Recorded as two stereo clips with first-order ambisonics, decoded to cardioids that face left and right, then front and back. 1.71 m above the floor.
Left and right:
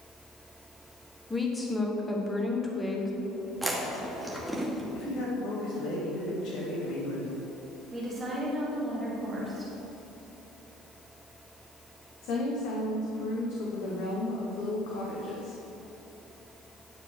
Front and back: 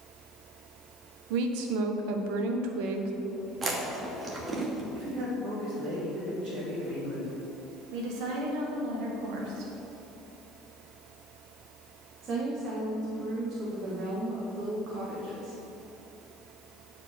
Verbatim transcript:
We'd smoke a burning twig. Could not walk his leg in a cherry vagrant. We decided on the latter course. Sunny silence broods over the realm of little cottages.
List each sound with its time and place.
1.3 s a woman speaking: 175° left, 1.1 m
3.6 s chewing: 175° right, 1.1 m
4.9 s a man speaking: 125° left, 3 m
7.9 s a woman speaking: 165° right, 1.9 m
12.2 s a woman speaking: 120° left, 1.3 m